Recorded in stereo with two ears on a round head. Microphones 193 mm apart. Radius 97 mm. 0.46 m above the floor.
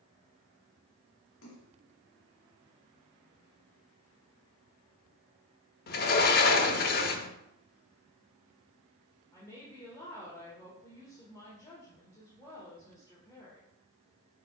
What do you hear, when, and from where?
1.4 s a splash: 70° left (ahead or behind), 2 m
5.9 s a sliding door: 45° left (ahead or behind), 0.8 m
9.3 s a woman speaking: 15° left (ahead or behind), 1.7 m